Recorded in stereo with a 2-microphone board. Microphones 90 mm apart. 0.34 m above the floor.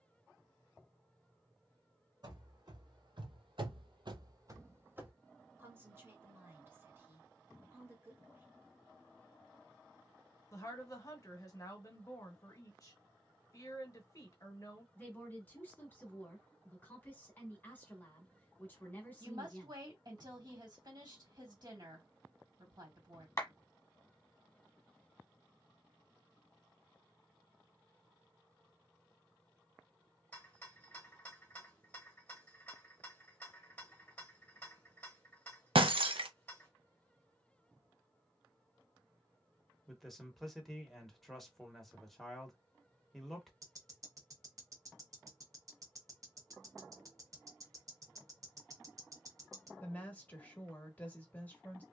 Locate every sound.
2.2 s running footsteps: 45° right (ahead or behind), 1.2 m; by 5.1 s 20° right (ahead or behind), 0.9 m
5.6 s a woman speaking: 25° right (ahead or behind), 1.4 m
10.5 s a woman speaking: 40° left (ahead or behind), 1.0 m
14.9 s a woman speaking: 20° left (ahead or behind), 1.5 m
19.2 s a woman speaking: 50° right (ahead or behind), 2 m
23.4 s a clap: 30° left (ahead or behind), 1.2 m
30.3 s a rattle: 15° left (ahead or behind), 1.3 m
35.8 s breaking glass: 80° right, 0.5 m
39.9 s a man speaking: centre (ahead or behind), 0.9 m
43.6 s ticking: 40° right (ahead or behind), 0.9 m
49.8 s a woman speaking: 20° left (ahead or behind), 1.2 m